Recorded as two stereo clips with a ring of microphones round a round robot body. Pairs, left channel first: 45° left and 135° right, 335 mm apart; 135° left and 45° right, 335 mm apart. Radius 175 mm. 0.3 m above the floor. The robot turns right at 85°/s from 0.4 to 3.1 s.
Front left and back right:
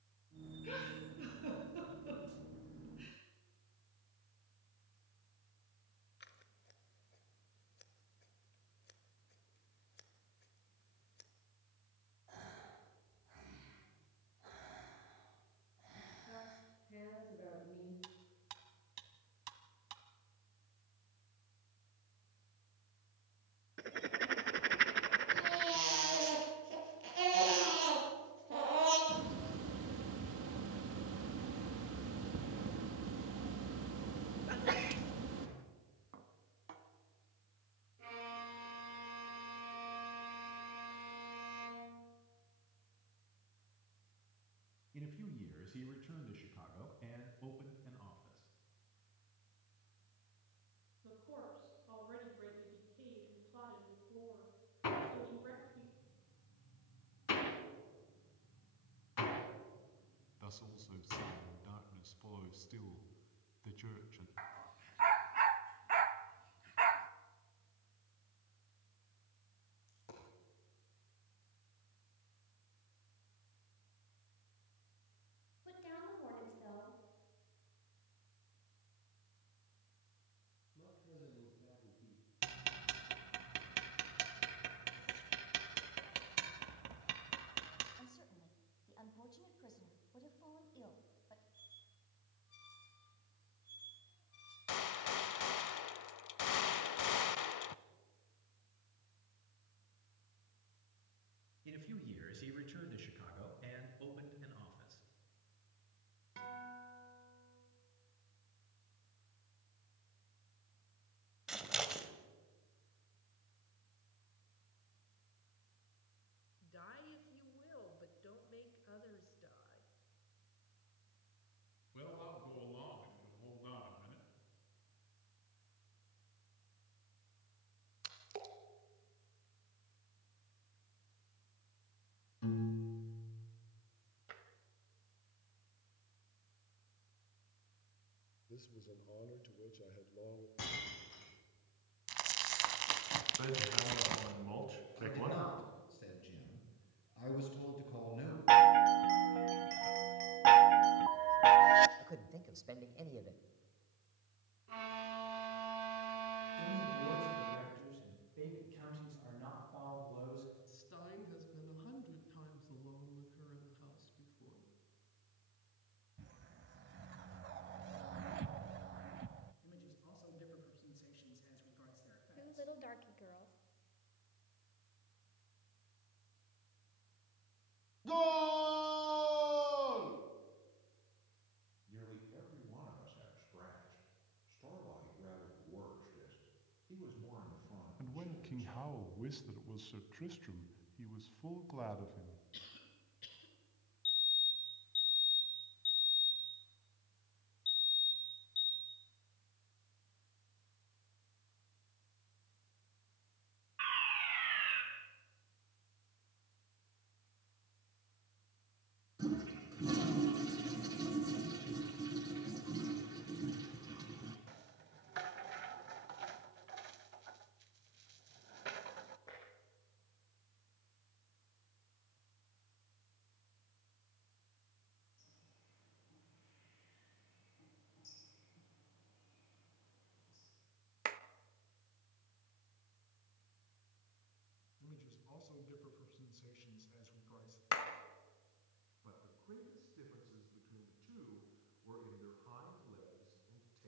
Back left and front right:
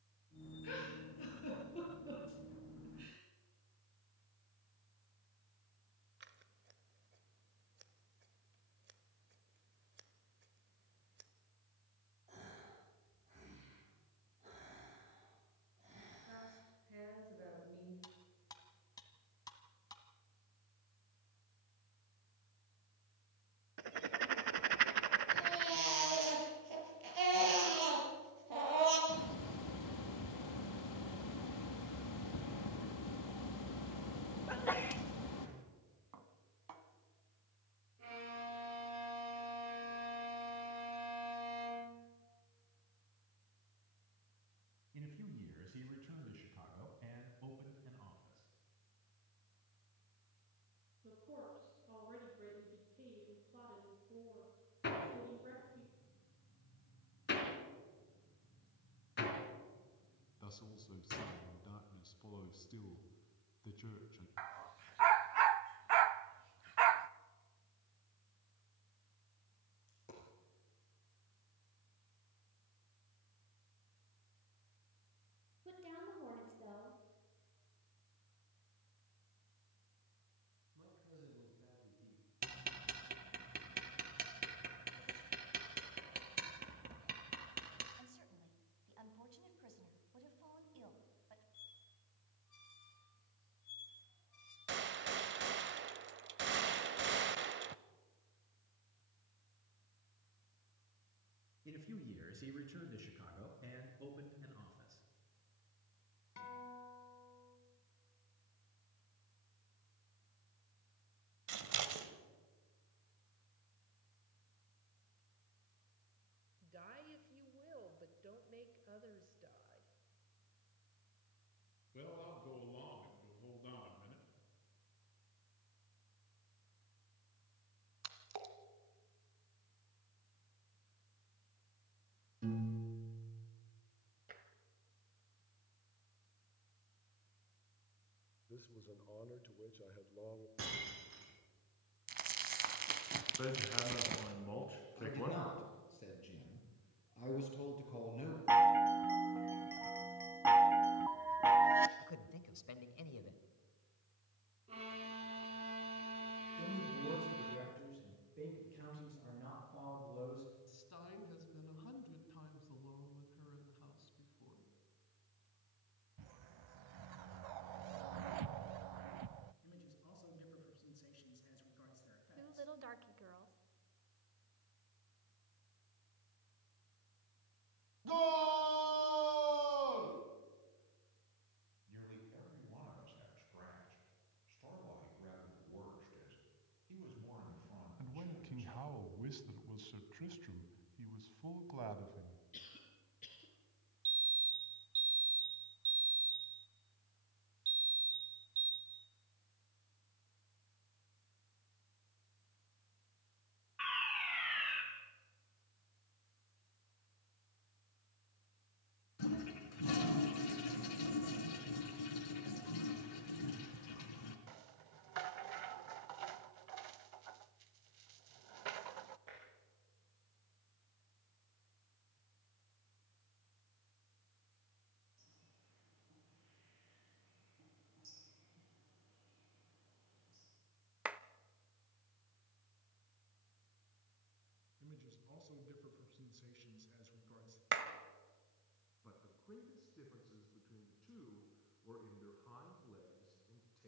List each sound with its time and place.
0.6 s a giggle: 110° left, 7 m; by 3.2 s 40° right, 7 m
6.2 s scissors: straight ahead, 1.3 m
12.3 s a gasp: 115° right, 6 m
15.9 s a woman speaking: 25° right, 7.5 m
18.0 s cutlery clinking: 145° right, 1.9 m
23.8 s writing: 75° right, 1.0 m
25.3 s a baby crying: 80° right, 7 m
29.1 s a hiss: 170° left, 3 m
34.5 s a sneeze: 150° right, 1.3 m
36.1 s dishes clattering: 80° right, 2 m
38.0 s a violin: 90° right, 8 m
44.9 s a man speaking: 45° right, 2.5 m
51.0 s a woman speaking: 110° right, 5 m
54.8 s hammering: 75° left, 4 m
60.4 s a man speaking: 150° right, 3 m
64.4 s a dog barking: 65° right, 0.6 m
69.9 s a dropped coin: 65° left, 6 m
75.7 s a woman speaking: 30° left, 7 m
80.8 s a man speaking: 25° right, 4.5 m
82.4 s ticking: 110° right, 2.5 m
88.0 s a woman speaking: 35° right, 3 m
91.5 s a squeak: 95° left, 5 m
94.7 s a gunshot: 10° left, 0.6 m
101.7 s a man speaking: 125° right, 5 m
106.4 s a guitar: 175° left, 3.5 m
111.5 s scissors: 45° right, 2 m
116.6 s a woman speaking: 10° left, 1.5 m
121.9 s a man speaking: 70° left, 5.5 m
128.0 s a splash: 70° right, 1.8 m
132.4 s a piano: 20° left, 4 m
134.3 s tapping: 105° right, 1.9 m
138.5 s a man speaking: 60° left, 1.5 m
140.6 s breaking glass: 10° left, 4.5 m
142.1 s crumpling: 110° right, 1.2 m
143.4 s hammering: 140° right, 4 m
145.0 s a man speaking: 65° left, 7 m
148.5 s a chime: 130° right, 0.6 m
152.0 s a man speaking: 145° left, 1.7 m
154.7 s a violin: 120° right, 3 m
156.6 s a man speaking: 110° right, 8.5 m
160.7 s a woman speaking: 95° left, 3.5 m
166.2 s a whoosh: 75° right, 0.5 m
169.6 s a man speaking: 85° left, 5.5 m
172.4 s a woman speaking: 10° right, 1.3 m
178.1 s a shout: 45° right, 2.5 m
181.9 s a man speaking: 55° right, 9.5 m
188.0 s a man speaking: 45° right, 2 m
192.5 s a cough: 65° left, 5 m
194.1 s a fire alarm: 5° right, 4 m
203.8 s a fire alarm: 135° right, 5 m
209.2 s a toilet flushing: 145° left, 2.5 m
214.5 s a rattle: 75° right, 0.6 m
219.3 s tapping: 35° right, 7 m
225.2 s a bird: 10° left, 9 m
231.1 s a clap: 125° right, 0.7 m
234.8 s a man speaking: 10° left, 3.5 m
237.7 s a clap: 5° left, 2 m
239.0 s a man speaking: 135° right, 4 m